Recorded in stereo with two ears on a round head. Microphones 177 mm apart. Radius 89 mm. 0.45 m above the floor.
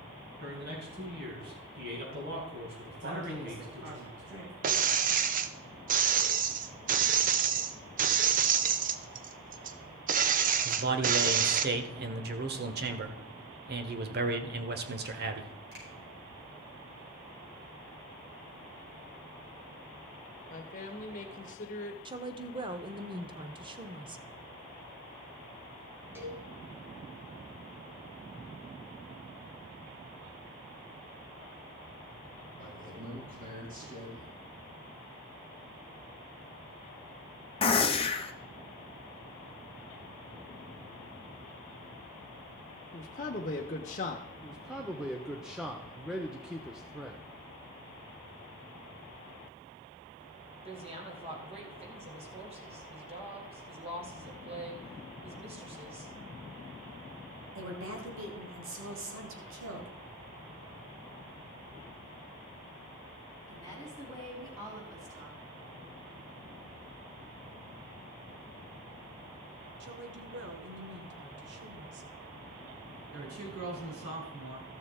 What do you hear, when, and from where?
0.4 s a man speaking: 55° right (ahead or behind), 4.5 m
3.0 s a man speaking: 55° right (ahead or behind), 3.5 m
4.6 s breaking glass: 40° right (ahead or behind), 0.7 m
10.7 s a man speaking: 50° right (ahead or behind), 1.2 m
15.7 s a finger snap: 55° right (ahead or behind), 5.5 m
20.5 s a woman speaking: 40° left (ahead or behind), 1.7 m
22.1 s a woman speaking: 25° right (ahead or behind), 1.0 m
26.1 s a cowbell: 10° right (ahead or behind), 2.5 m
32.6 s a man speaking: 45° right (ahead or behind), 4.5 m
37.6 s a gunshot: 30° left (ahead or behind), 0.9 m
42.9 s a man speaking: 35° left (ahead or behind), 0.9 m
44.4 s a man speaking: 5° right (ahead or behind), 0.9 m
50.6 s a woman speaking: 30° right (ahead or behind), 2.5 m
57.5 s a woman speaking: 65° right (ahead or behind), 2.5 m
63.5 s a woman speaking: 15° right (ahead or behind), 4 m
69.8 s a woman speaking: 55° right (ahead or behind), 1.7 m
73.1 s a woman speaking: 80° right, 5.5 m